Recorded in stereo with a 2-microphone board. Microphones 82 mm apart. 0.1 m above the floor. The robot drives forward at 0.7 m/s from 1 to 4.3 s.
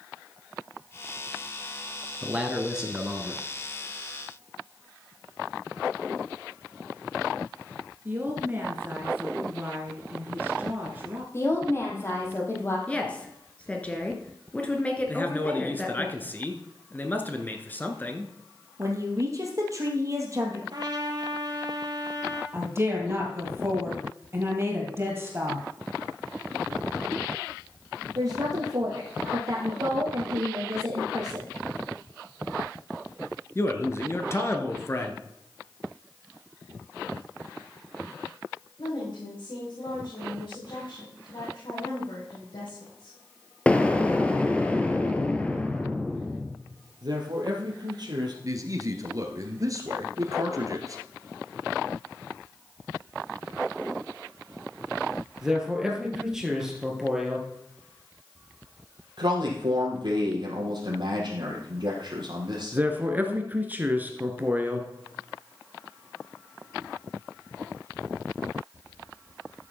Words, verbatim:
The ladder listened a moment. The old man's eyes opened wide and his jaw dropped. The old man's eyes opened wide. Yes, said Jerry, which would make it They have no other use that, that I can see, and they must have been made for something. When he reaches the tree, he is jumping. I dare not go forward, and I made a dead stop. There's nothing for it, but that we go and pay him a visit in person. You are losing your time, old friend. Leamington seems largely under subjection to that triumvirate of despots. Therefore, every creature is... It is easy to load in this way with cartridges. Therefore, every creature is corporeal. Could only form vague and almost imaginary conjectures on this. Therefore, every creature is corporeal.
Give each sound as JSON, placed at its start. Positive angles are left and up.
{"t": 2.2, "sound": "a man speaking", "side_deg": -10, "distance_m": 1.3}
{"t": 8.1, "sound": "a woman speaking", "side_deg": -25, "distance_m": 1.5}
{"t": 11.3, "sound": "a woman speaking", "side_deg": 30, "distance_m": 3.0}
{"t": 12.9, "sound": "a woman speaking", "side_deg": 15, "distance_m": 1.5}
{"t": 15.1, "sound": "a man speaking", "side_deg": 20, "distance_m": 1.1}
{"t": 18.8, "sound": "a woman speaking", "side_deg": -40, "distance_m": 2.5}
{"t": 20.7, "sound": "a trumpet", "side_deg": -55, "distance_m": 1.7}
{"t": 22.5, "sound": "a woman speaking", "side_deg": -30, "distance_m": 3.5}
{"t": 28.1, "sound": "a woman speaking", "side_deg": -55, "distance_m": 2.5}
{"t": 33.5, "sound": "a man speaking", "side_deg": 30, "distance_m": 1.3}
{"t": 38.8, "sound": "a woman speaking", "side_deg": 75, "distance_m": 5.0}
{"t": 43.7, "sound": "an explosion", "side_deg": 15, "distance_m": 0.9}
{"t": 47.0, "sound": "a man speaking", "side_deg": -60, "distance_m": 2.5}
{"t": 48.4, "sound": "a man speaking", "side_deg": -45, "distance_m": 1.5}
{"t": 55.4, "sound": "a man speaking", "side_deg": -5, "distance_m": 2.5}
{"t": 59.2, "sound": "a man speaking", "side_deg": -65, "distance_m": 3.0}
{"t": 62.7, "sound": "a man speaking", "side_deg": -20, "distance_m": 1.3}